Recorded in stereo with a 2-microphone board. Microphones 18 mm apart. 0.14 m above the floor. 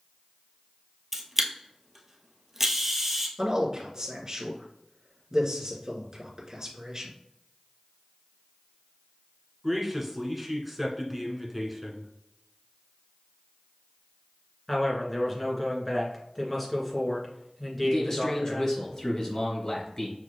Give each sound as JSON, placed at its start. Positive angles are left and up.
{"t": 1.1, "sound": "a camera shutter", "side_deg": -15, "distance_m": 1.0}
{"t": 3.4, "sound": "a man speaking", "side_deg": -30, "distance_m": 2.5}
{"t": 9.6, "sound": "a man speaking", "side_deg": -5, "distance_m": 1.5}
{"t": 14.7, "sound": "a man speaking", "side_deg": 5, "distance_m": 2.0}
{"t": 17.8, "sound": "a man speaking", "side_deg": 30, "distance_m": 2.5}